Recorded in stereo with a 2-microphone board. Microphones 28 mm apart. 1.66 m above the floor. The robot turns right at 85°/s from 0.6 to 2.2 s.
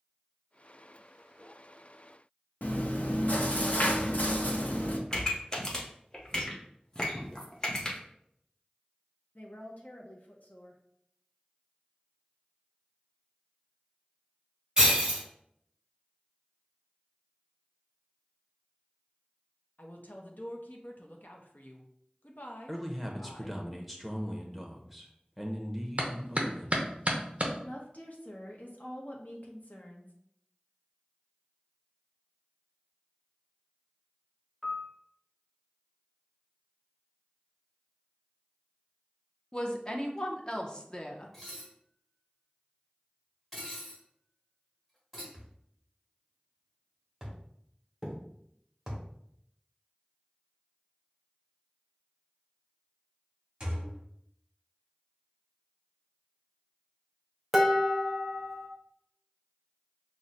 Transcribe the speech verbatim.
They were all terribly footsore. I will tell the doorkeeper to look out for you. Goodbye. Early habits predominate strongly in dogs, and indeed in other men. Love, dear sir, is all what me concerns. Was anyone else there?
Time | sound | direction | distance
2.6 | chewing | 60° left (ahead or behind) | 0.6 m
5.1 | a pop | 25° left (ahead or behind) | 0.8 m
9.3 | a woman speaking | 60° left (ahead or behind) | 0.5 m
14.8 | breaking glass | 20° right (ahead or behind) | 1.5 m
19.8 | a woman speaking | 85° left | 0.6 m
22.7 | a man speaking | centre (ahead or behind) | 0.7 m
26.0 | a clap | 40° right (ahead or behind) | 0.6 m
27.6 | a woman speaking | 65° left (ahead or behind) | 0.7 m
34.6 | a piano | 10° left (ahead or behind) | 0.5 m
39.5 | a woman speaking | 30° left (ahead or behind) | 0.6 m
41.3 | dishes clattering | 5° left (ahead or behind) | 1.8 m
45.3 | a thud | 15° right (ahead or behind) | 1.3 m
48.0 | a thud | 5° right (ahead or behind) | 2.0 m
53.6 | a thud | 25° right (ahead or behind) | 2.5 m
57.5 | dishes clattering | 5° right (ahead or behind) | 0.8 m